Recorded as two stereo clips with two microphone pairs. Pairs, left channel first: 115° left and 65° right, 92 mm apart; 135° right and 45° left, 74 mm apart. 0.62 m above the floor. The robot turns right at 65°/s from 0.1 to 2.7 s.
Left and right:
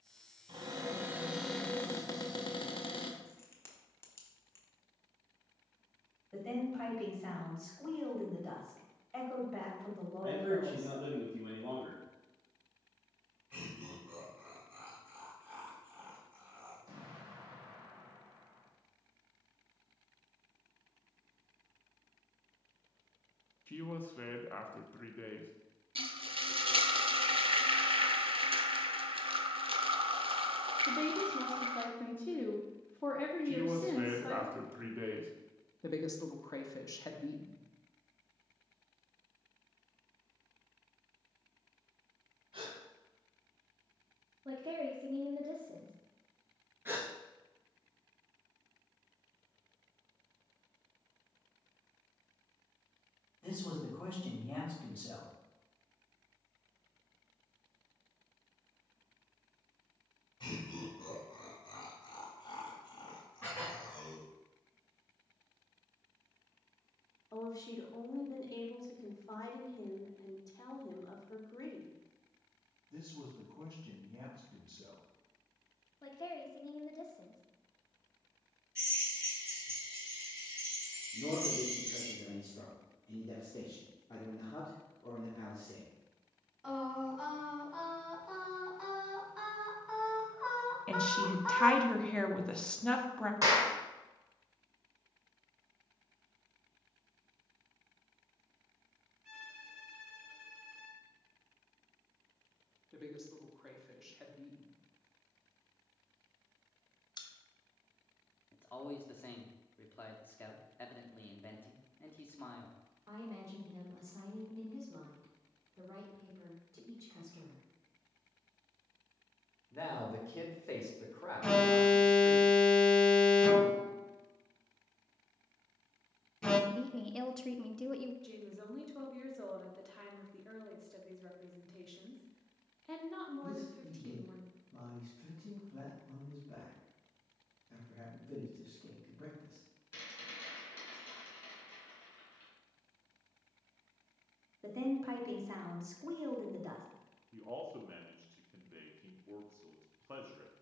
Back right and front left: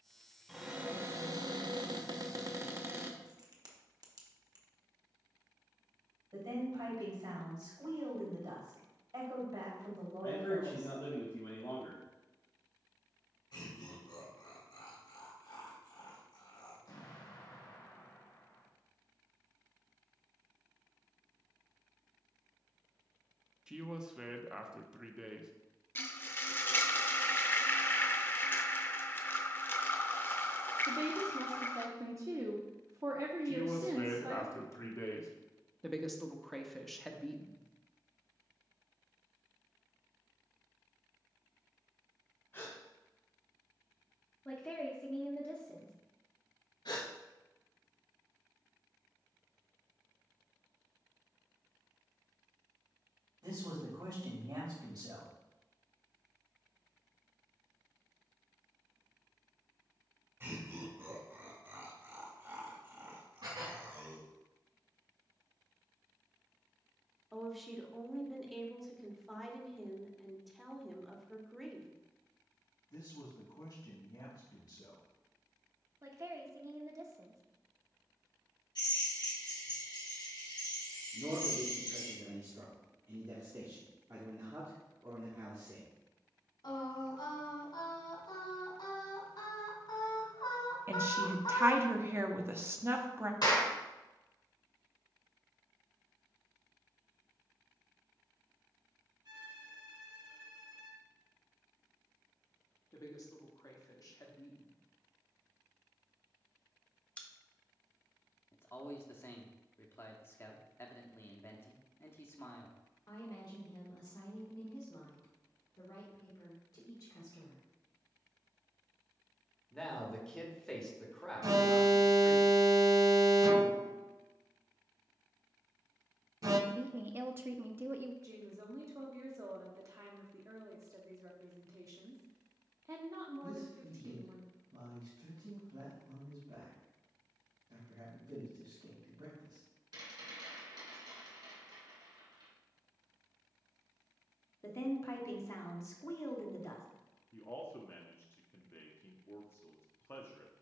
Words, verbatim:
The thin piping sound squealed in the dusk, echoed back from the low I've heard she's hills. not living with you any longer. She was fed after three days. The babies must have felt them too, for every She year was since fed I've after three days. The biggest little crayfish had beaten. Like fairies singing in the distance. This was the question he asked himself. Oh, if she'd only been able to confide in him and tell him of her grief. This was the question he asked himself. Like fairies singing in the distance. North of eighteen stretches of any struggle, any devastation, either in the hut or in the palisade. Oh, oh, oh, oh, oh, oh, oh, oh, and she had tied her hair with a snuff brush. The biggest little crayfish had beaten. It's always the same, replied the scout, evidently inventing, and he smiled. I imagined him assigning in his mind the right paper to each customer. Now the kid faced the crowd across the street. Beat me, ill-treat me, do what you... Jade was only twelve years old at the time of the earliest of these representations, and not more this than fifteen when... lies stretching flat on his back after having finished his skimpy breakfast. The thin piping sound squealed in the dusk. He also managed to convey King Orgzild's pleasure at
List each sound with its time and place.
0.5 s a cupboard door: 45° right, 0.9 m; by 3.1 s 100° left, 0.9 m
3.2 s a crack: 60° left, 1.1 m
6.3 s a woman speaking: 30° left, 3.5 m
10.2 s a man speaking: 120° right, 2.5 m
13.5 s laughter: 135° right, 3 m
16.9 s an explosion: 110° right, 3 m
23.7 s a woman speaking: 100° left, 0.7 m
25.9 s frying: 70° right, 0.5 m
30.9 s a woman speaking: 50° left, 0.8 m
33.5 s a woman speaking: 120° right, 1.2 m
35.8 s a woman speaking: 135° left, 0.8 m
42.5 s a gasp: 75° right, 1.9 m
44.5 s a woman speaking: 70° right, 0.9 m
46.9 s a gasp: 130° right, 1.6 m
53.4 s a man speaking: 45° left, 3.5 m
60.4 s laughter: 90° left, 1.8 m
63.4 s dishes clattering: 45° left, 3.5 m
67.3 s a woman speaking: 135° left, 1.3 m
72.9 s a man speaking: 110° right, 3 m
76.0 s a woman speaking: 75° left, 1.1 m
78.8 s a drill: 125° right, 3.5 m
81.1 s a man speaking: 80° left, 1.6 m
86.6 s singing: 150° right, 1.9 m
90.9 s a woman speaking: 40° left, 0.8 m
93.4 s a clap: 115° right, 1.8 m
99.2 s a violin: 20° left, 2.5 m
102.9 s a woman speaking: 150° right, 1.4 m
107.2 s a pop: 155° left, 0.7 m
108.5 s a man speaking: straight behind, 1.1 m
113.1 s a woman speaking: 115° right, 2.5 m
119.7 s a man speaking: 150° left, 1.4 m
121.4 s an alarm: 35° left, 0.6 m
126.7 s a woman speaking: 30° left, 0.6 m
128.2 s a woman speaking: 25° left, 1.1 m
133.4 s a man speaking: 60° left, 3.5 m
139.9 s a rattle: 50° left, 3 m
144.6 s a woman speaking: 105° right, 1.2 m
147.3 s a man speaking: 105° right, 0.8 m